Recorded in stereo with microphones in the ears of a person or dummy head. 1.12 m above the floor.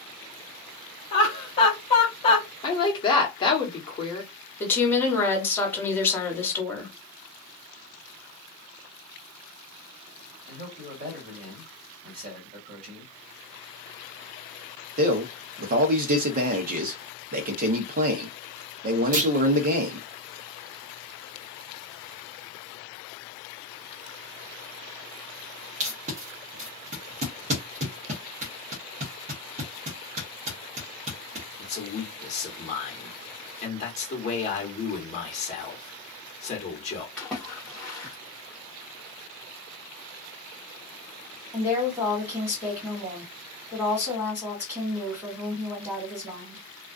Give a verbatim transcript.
I like that. That would be queer. The two men in red stopped on either side of the store. I hope you are better again, I said, approaching. Still, with all these disadvantages, they continued playing. They wanted to learn the game. It's a weakness of mine, and that's the way I ruin myself, said old Joe. And therewithal the king spake no more, but also Lancelot's king knew for whom he went out of his mind.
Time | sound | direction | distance
1.1 | laughter | 35° left (ahead or behind) | 0.7 m
2.6 | a woman speaking | 35° left (ahead or behind) | 1.1 m
4.6 | a woman speaking | 5° left (ahead or behind) | 0.8 m
10.5 | a man speaking | 35° right (ahead or behind) | 1.2 m
15.0 | a man speaking | 35° right (ahead or behind) | 0.6 m
19.1 | a clunk | 40° right (ahead or behind) | 0.8 m
25.8 | tape being pulled | 25° right (ahead or behind) | 0.7 m
31.6 | a man speaking | 45° left (ahead or behind) | 1.1 m
37.2 | a splash | 10° left (ahead or behind) | 0.9 m
41.5 | a woman speaking | centre (ahead or behind) | 1.7 m